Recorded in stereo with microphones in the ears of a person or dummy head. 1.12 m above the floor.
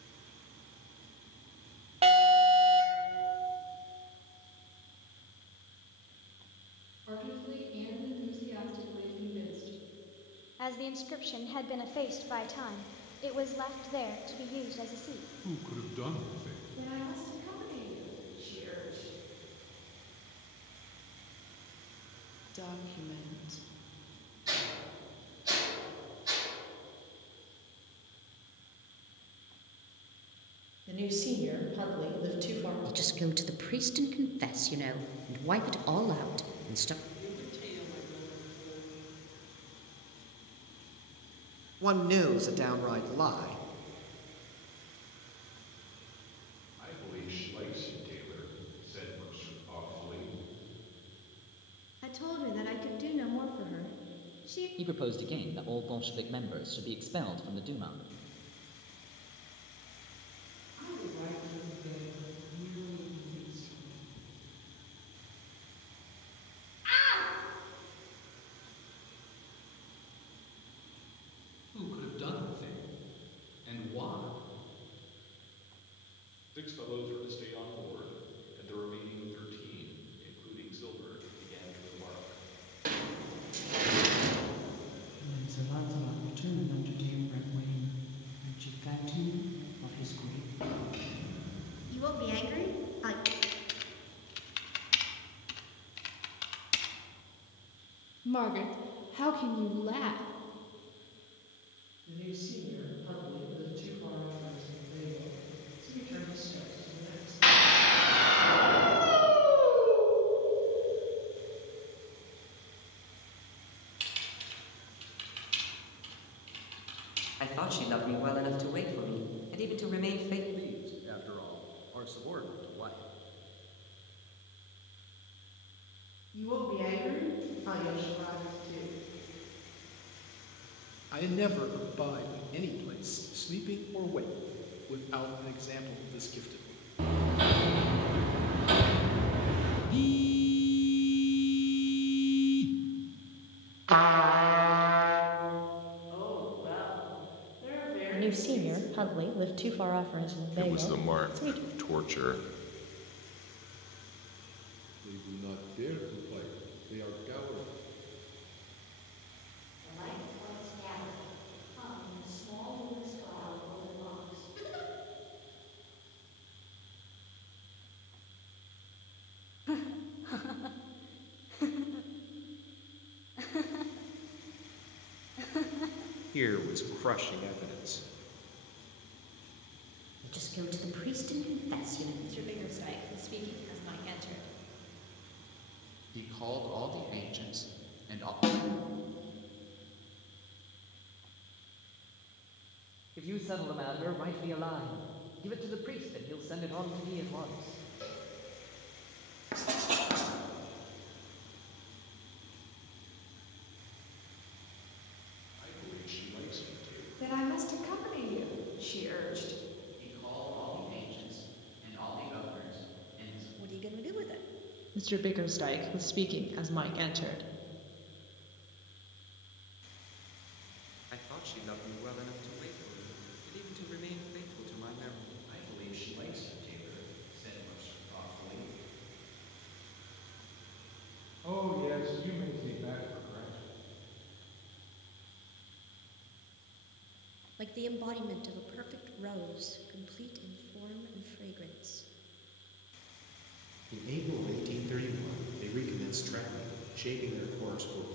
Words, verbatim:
ardently and enthusiastically convinced. As the inscription had been effaced by time, it was left there to be used as a seat. Who could have done the thing? Then I must accompany you, she urged. Document. The new senior, Huntley, lived too far away. You just go to the priest and confess, you know, and wipe it all out and stop. Give the tale like never before. One knows a downright lie. I believe she likes you, Taylor, said Mercer thoughtfully. I told her that I could do no more for her. She... He proposed again that all Bolshevik members should be expelled from the Duma. I will write to her today when wearily he meets her. Who could have done the thing? And why? Six fellows were to stay on board, and the remaining thirteen, including Silver, began to embark. When Sir Lancelot returned unto Dame Bragwaine, and she thanked him of his great... You won't be angry? I... Margaret, how can you laugh? The new senior, Huntley, lived too far off for his play book, so he turned his steps to the next. I thought she loved me well enough to wait for me, and even to remain faithful. These, after all, are subordinate to wife. You won't be angry? Alyosha writes too. I never abide in any place, sleeping or waking, without an example of this gifted one. Oh, well. They're very... The new senior, Huntley, lived too far off for his lumbago. It was the mark so of torture. They do not dare to fight. They are cowards. The light white scabbard hung in a small wooden skull of golden locks. Here was crushing evidence. You just go to the priest and confess, you know. Mister Biggerstaff was speaking as Mike entered. He called all the ancients and all... If you settle the matter, write me a line. Give it to the priest and he'll send it on to me at once. I believe she likes you, Taylor. Then I must accompany you, she urged. He called all the ancients and all the governors in his... What are you going to do with it? Mister Bickerstaff was speaking as Mike entered. I thought she loved me well enough to wait for me, and even to remain faithful to my memory. I believe she likes you, Taylor, said Mercer thoughtfully. Oh, yes, you may take that for granted. Like the embodiment of a perfect rose, complete in form and fragrance. In April of eighteen thirty-one, they recommenced traveling, shaping their course for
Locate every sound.
2.0 s an alarm: 25° right (ahead or behind), 0.9 m
7.1 s a woman speaking: 75° right (ahead or behind), 4.5 m
10.6 s a woman speaking: 20° left (ahead or behind), 0.6 m
15.4 s a man speaking: centre (ahead or behind), 0.6 m
16.8 s a woman speaking: 55° right (ahead or behind), 1.7 m
22.5 s a woman speaking: 20° left (ahead or behind), 0.9 m
24.5 s a whoosh: 25° right (ahead or behind), 3 m
30.9 s a woman speaking: 45° right (ahead or behind), 2 m
32.9 s a woman speaking: 50° right (ahead or behind), 0.6 m
37.0 s a woman speaking: 35° left (ahead or behind), 2.5 m
41.8 s a man speaking: 75° right (ahead or behind), 0.6 m
46.8 s a man speaking: 10° right (ahead or behind), 4 m
52.0 s a woman speaking: 60° left (ahead or behind), 0.7 m
54.8 s a man speaking: 25° right (ahead or behind), 0.5 m
60.8 s a woman speaking: 45° right (ahead or behind), 2.5 m
64.1 s tearing paper: 70° left (ahead or behind), 0.9 m
66.8 s a shout: 35° left (ahead or behind), 1.9 m
71.7 s a man speaking: 30° left (ahead or behind), 2 m
76.5 s a man speaking: 10° left (ahead or behind), 2.5 m
82.8 s a sliding door: 40° right (ahead or behind), 0.8 m
85.2 s a woman speaking: 65° left (ahead or behind), 1.1 m
90.6 s a drawer: 40° left (ahead or behind), 2.5 m
91.9 s a woman speaking: 60° left (ahead or behind), 1.2 m
93.2 s typing on a keyboard: 55° left (ahead or behind), 0.8 m
98.2 s a woman speaking: 25° left (ahead or behind), 0.5 m
102.1 s a woman speaking: 80° right, 2.5 m
107.4 s a scream: 60° left (ahead or behind), 2.5 m
114.0 s typing on a keyboard: 40° right (ahead or behind), 2.0 m
117.4 s a man speaking: 75° left (ahead or behind), 1.4 m
120.5 s a man speaking: 60° right (ahead or behind), 0.8 m
126.3 s a woman speaking: 65° left (ahead or behind), 1.5 m
131.1 s a man speaking: 45° left (ahead or behind), 0.9 m
137.0 s hammering: 25° right (ahead or behind), 0.7 m
139.9 s a phone buzzing: 60° left (ahead or behind), 0.5 m
143.9 s a trumpet: 75° right (ahead or behind), 0.7 m
146.1 s a woman speaking: 50° left (ahead or behind), 3 m
148.1 s a woman speaking: 30° right (ahead or behind), 0.5 m
150.6 s a man speaking: 60° left (ahead or behind), 0.5 m
155.0 s a man speaking: 50° right (ahead or behind), 0.7 m
159.8 s a woman speaking: 10° left (ahead or behind), 4.5 m
164.6 s a giggle: 60° left (ahead or behind), 2.5 m
169.7 s laughter: 15° left (ahead or behind), 0.7 m
176.3 s a man speaking: 60° left (ahead or behind), 0.6 m
180.2 s a woman speaking: 65° right (ahead or behind), 1.2 m
182.2 s a woman speaking: 45° right (ahead or behind), 1.8 m
186.1 s a man speaking: 25° right (ahead or behind), 0.9 m
188.4 s a snare drum: 30° left (ahead or behind), 0.9 m
193.2 s a man speaking: 5° right (ahead or behind), 0.7 m
198.0 s a cowbell: 10° left (ahead or behind), 4.5 m
199.5 s writing: 45° right (ahead or behind), 1.4 m
205.6 s a man speaking: 25° left (ahead or behind), 3 m
207.2 s a woman speaking: 65° left (ahead or behind), 1.9 m
210.0 s a man speaking: 75° right (ahead or behind), 4.5 m
213.6 s a woman speaking: 40° right (ahead or behind), 0.7 m
214.9 s a woman speaking: 30° right (ahead or behind), 0.8 m
221.1 s a man speaking: 60° left (ahead or behind), 1.2 m
225.5 s a man speaking: 55° right (ahead or behind), 2.5 m
231.4 s a man speaking: 20° right (ahead or behind), 1.0 m
237.6 s a woman speaking: 45° right (ahead or behind), 0.7 m
243.9 s a man speaking: 50° right (ahead or behind), 1.2 m